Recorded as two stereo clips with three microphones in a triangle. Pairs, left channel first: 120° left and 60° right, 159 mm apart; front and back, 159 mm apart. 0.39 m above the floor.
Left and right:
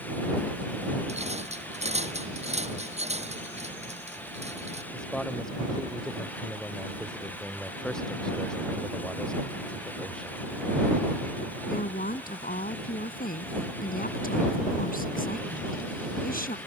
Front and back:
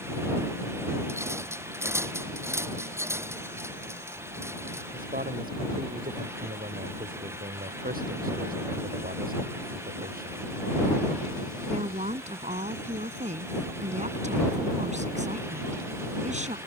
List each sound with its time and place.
1.1 s a rattle: 105° right
4.9 s a man speaking: 155° right
11.7 s a woman speaking: 140° left